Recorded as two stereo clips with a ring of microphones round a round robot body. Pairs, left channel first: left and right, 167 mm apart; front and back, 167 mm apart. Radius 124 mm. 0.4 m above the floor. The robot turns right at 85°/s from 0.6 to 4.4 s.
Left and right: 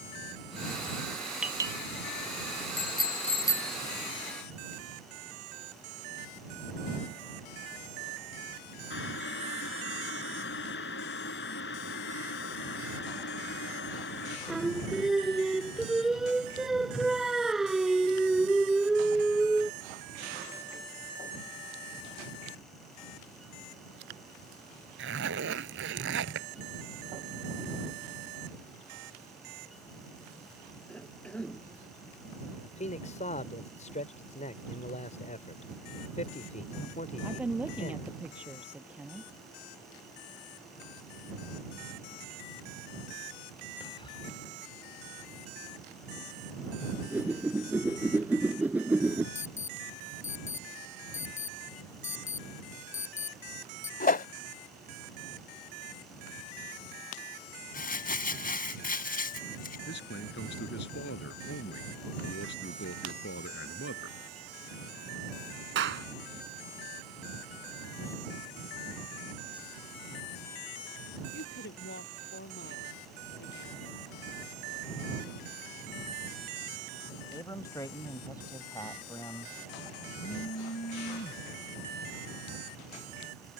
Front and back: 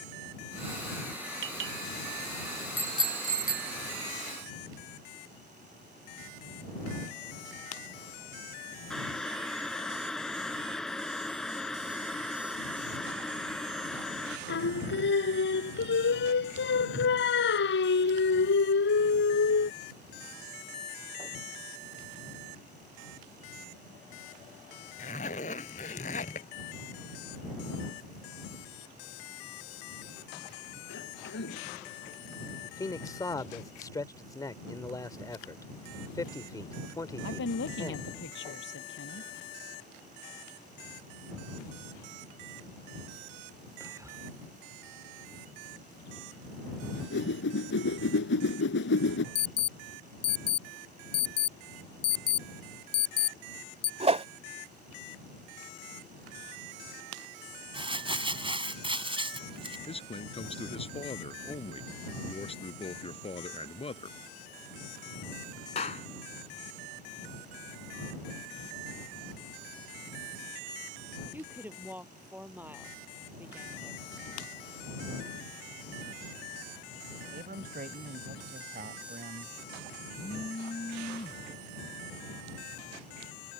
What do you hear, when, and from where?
1.4 s a clink: 175° right; by 1.8 s 140° right
2.8 s a bicycle bell: 100° left; by 3.8 s 175° right
8.9 s boiling: 85° left
14.5 s singing: straight ahead
25.0 s a zipper: 60° right
30.9 s a cough: 5° left
32.6 s a man speaking: 60° left
37.2 s a woman speaking: 5° right
43.8 s whispering: 125° left
46.9 s a whoosh: 5° right
49.4 s an alarm: 10° left
54.0 s a whoosh: 125° left
57.7 s crumpling: 120° left
59.9 s a man speaking: 55° left
65.8 s a clap: 65° right
71.3 s a woman speaking: 100° left
77.3 s a man speaking: 155° left
80.2 s a phone buzzing: 60° left